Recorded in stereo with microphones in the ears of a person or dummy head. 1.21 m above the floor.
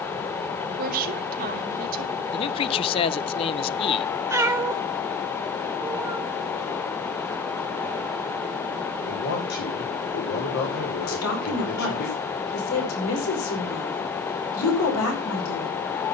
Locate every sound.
0.8 s a woman speaking: 50° right (ahead or behind), 1.8 m
2.3 s a man speaking: 30° left (ahead or behind), 0.6 m
4.3 s a cat meowing: 15° right (ahead or behind), 0.6 m
9.0 s a man speaking: 60° left (ahead or behind), 3 m
11.1 s a woman speaking: 85° left, 4.5 m